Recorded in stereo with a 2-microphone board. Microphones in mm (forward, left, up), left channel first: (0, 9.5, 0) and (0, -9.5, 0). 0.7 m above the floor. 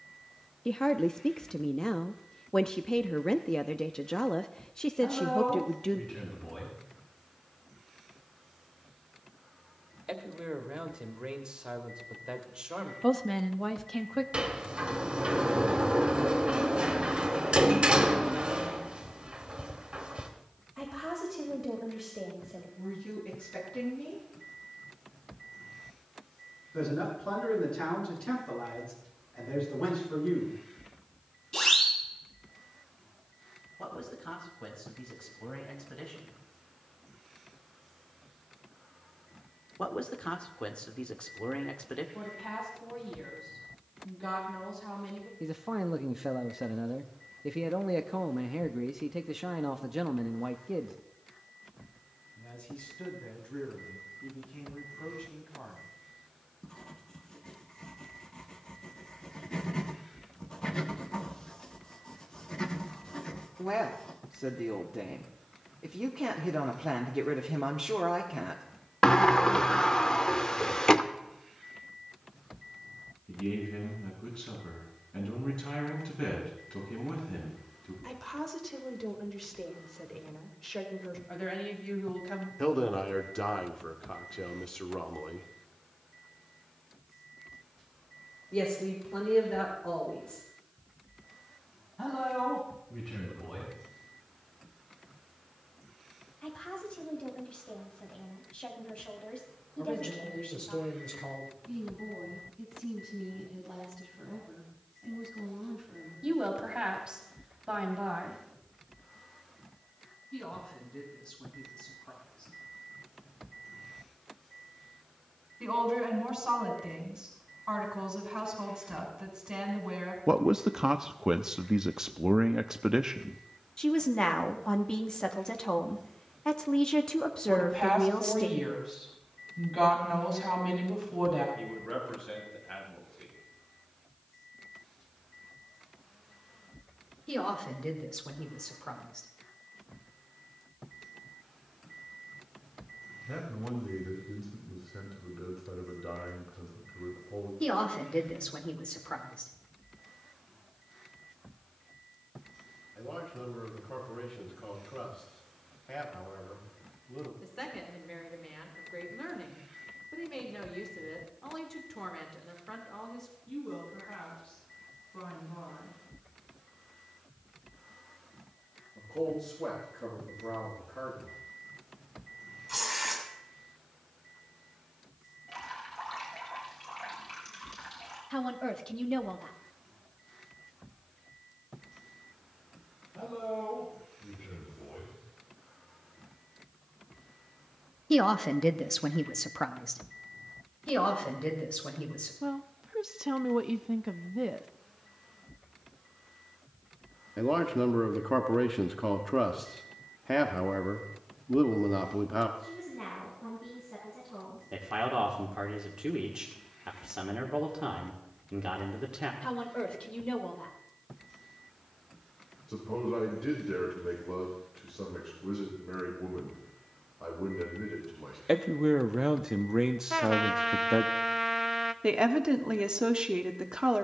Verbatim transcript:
He hardly speaks to me now. When she paid her rent the other day to Jolliffe, she said she hoped it would do... returned the boy. Everywhere around him reigned silence, but that charming... Both man and wife came quickly. I positively don't understand, said... Were you expecting me? There's enough plunder in the town to tempt the lads, and there's the wench for you. What was the consequence of these exploring expeditions? What was the consequence of these exploring expeditions? For the past four years, God knows how many... He's a fine-looking fellow, said another. If he had only a comb and hair grease, he'd take the shine off the gentlemen in white kids. And as he stood there drearily, he became reproach incarnate. Well, said the old dame, if you can't hit on a plan to get rid of him, I'm sure I can't. He gave him a good supper, and on retiring to bed, took him with him to... I positively don't understand, said Anna, shaking her... Are there any of you who will come... Hilda and I are dying for a cocktail, Mister Romilly. Yes, we've plenty of that always. Hello, returned the boy. I positively don't understand, said Anna, shrugging her shoulders. He Originally, the story was called Being a Boy. It seemed to me it had lasted forever and was going on forever. You will, perhaps, by and by. He often did this when he was surprised. The older and more solid things, articles of household stuff that stand the wear of... What was the consequence of these exploring expeditions? She was now, on being settled at home, at leisure to observe the real state. For the past four years, God knows how many before that, he would represent the Admiralty. He often did this when he was surprised. It happened one day that Vincent was sent to the bedside of a dying peasant to report. He often did this when he was surprised. A large number of the corporations called trusts have, however, little. The second had married a man of great learning, but he made no use of it, only to torment and affront all his... You will, perhaps, by and by. A cold sweat covered the brow of the cardinal. How on earth can you know all that? Hello, returned the boy. He often did this when he was surprised. He often did this when he was... Well, first tell me what you think of this. A large number of the corporations called trusts have, however, little monopoly power. She was now on being settled at home. They filed off in parties of two each, after some interval of time, and got into the town. How on earth can you know all that? Suppose I did dare to make love to some exquisite married woman. I wouldn't admit it to myself. Everywhere around him reigned silence, but that... They evidently associated the color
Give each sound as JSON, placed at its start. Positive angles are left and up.
{"t": 0.7, "sound": "a woman speaking", "side_deg": 35, "distance_m": 0.6}
{"t": 5.0, "sound": "a man speaking", "side_deg": 35, "distance_m": 6.0}
{"t": 10.1, "sound": "a man speaking", "side_deg": -50, "distance_m": 2.0}
{"t": 13.0, "sound": "a woman speaking", "side_deg": 15, "distance_m": 0.9}
{"t": 14.3, "sound": "a sliding door", "side_deg": -65, "distance_m": 1.9}
{"t": 20.8, "sound": "a woman speaking", "side_deg": 5, "distance_m": 3.0}
{"t": 22.8, "sound": "a woman speaking", "side_deg": 65, "distance_m": 9.5}
{"t": 26.7, "sound": "a man speaking", "side_deg": 55, "distance_m": 9.5}
{"t": 31.5, "sound": "a siren", "side_deg": 45, "distance_m": 6.0}
{"t": 33.8, "sound": "a man speaking", "side_deg": 55, "distance_m": 4.5}
{"t": 39.8, "sound": "a man speaking", "side_deg": 65, "distance_m": 1.5}
{"t": 42.1, "sound": "a woman speaking", "side_deg": 25, "distance_m": 6.5}
{"t": 45.4, "sound": "a man speaking", "side_deg": -20, "distance_m": 0.7}
{"t": 52.4, "sound": "a man speaking", "side_deg": 80, "distance_m": 4.0}
{"t": 56.6, "sound": "writing", "side_deg": 40, "distance_m": 1.3}
{"t": 63.6, "sound": "a man speaking", "side_deg": -10, "distance_m": 1.3}
{"t": 69.0, "sound": "a sliding door", "side_deg": 40, "distance_m": 0.7}
{"t": 73.3, "sound": "a man speaking", "side_deg": 50, "distance_m": 6.5}
{"t": 78.0, "sound": "a woman speaking", "side_deg": 10, "distance_m": 2.5}
{"t": 81.3, "sound": "a woman speaking", "side_deg": 50, "distance_m": 3.5}
{"t": 82.6, "sound": "a man speaking", "side_deg": 30, "distance_m": 1.7}
{"t": 88.5, "sound": "a woman speaking", "side_deg": 60, "distance_m": 3.0}
{"t": 92.0, "sound": "a man speaking", "side_deg": 30, "distance_m": 6.0}
{"t": 96.4, "sound": "a woman speaking", "side_deg": 80, "distance_m": 4.0}
{"t": 99.8, "sound": "a man speaking", "side_deg": 55, "distance_m": 4.0}
{"t": 101.7, "sound": "a woman speaking", "side_deg": 5, "distance_m": 4.5}
{"t": 106.2, "sound": "a woman speaking", "side_deg": -50, "distance_m": 4.5}
{"t": 110.3, "sound": "a woman speaking", "side_deg": 50, "distance_m": 6.5}
{"t": 115.6, "sound": "a woman speaking", "side_deg": -40, "distance_m": 5.5}
{"t": 120.3, "sound": "a man speaking", "side_deg": -35, "distance_m": 0.6}
{"t": 123.8, "sound": "a woman speaking", "side_deg": 45, "distance_m": 1.4}
{"t": 127.5, "sound": "a woman speaking", "side_deg": 0, "distance_m": 6.0}
{"t": 131.6, "sound": "a man speaking", "side_deg": 40, "distance_m": 5.0}
{"t": 137.3, "sound": "a woman speaking", "side_deg": 40, "distance_m": 2.5}
{"t": 143.2, "sound": "a man speaking", "side_deg": 5, "distance_m": 3.0}
{"t": 147.6, "sound": "a woman speaking", "side_deg": 65, "distance_m": 2.5}
{"t": 152.9, "sound": "a man speaking", "side_deg": 45, "distance_m": 5.0}
{"t": 157.4, "sound": "a woman speaking", "side_deg": 15, "distance_m": 2.0}
{"t": 163.5, "sound": "a woman speaking", "side_deg": 80, "distance_m": 7.0}
{"t": 168.9, "sound": "a man speaking", "side_deg": 40, "distance_m": 8.5}
{"t": 172.7, "sound": "tearing paper", "side_deg": 5, "distance_m": 3.0}
{"t": 175.5, "sound": "dripping", "side_deg": 30, "distance_m": 5.5}
{"t": 178.3, "sound": "a woman speaking", "side_deg": 30, "distance_m": 1.3}
{"t": 183.1, "sound": "a man speaking", "side_deg": 85, "distance_m": 10.0}
{"t": 188.1, "sound": "a woman speaking", "side_deg": 15, "distance_m": 0.7}
{"t": 190.9, "sound": "a woman speaking", "side_deg": 80, "distance_m": 3.0}
{"t": 192.4, "sound": "a woman speaking", "side_deg": -30, "distance_m": 0.5}
{"t": 197.4, "sound": "a man speaking", "side_deg": 5, "distance_m": 1.0}
{"t": 202.6, "sound": "a woman speaking", "side_deg": 35, "distance_m": 5.5}
{"t": 204.7, "sound": "a man speaking", "side_deg": -50, "distance_m": 1.9}
{"t": 209.4, "sound": "a woman speaking", "side_deg": 75, "distance_m": 2.5}
{"t": 212.7, "sound": "a man speaking", "side_deg": 15, "distance_m": 3.5}
{"t": 218.5, "sound": "a man speaking", "side_deg": -25, "distance_m": 0.6}
{"t": 220.1, "sound": "a trumpet", "side_deg": -10, "distance_m": 0.6}
{"t": 222.0, "sound": "a woman speaking", "side_deg": -55, "distance_m": 1.2}